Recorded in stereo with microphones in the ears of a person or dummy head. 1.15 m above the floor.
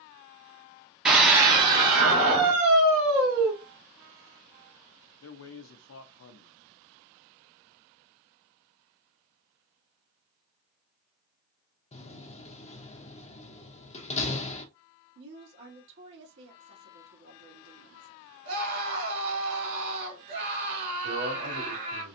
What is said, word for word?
Their ways have fought harmony. Mules are notoriously accessible to wandering demons. Oh, God! There are other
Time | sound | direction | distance
1.1 | a scream | 10° right (ahead or behind) | 0.7 m
5.2 | a man speaking | 70° left (ahead or behind) | 0.8 m
11.9 | a door slam | 45° left (ahead or behind) | 0.9 m
15.2 | a woman speaking | 65° right (ahead or behind) | 1.8 m
18.4 | a scream | 55° right (ahead or behind) | 2.5 m
21.0 | a man speaking | 60° right (ahead or behind) | 2 m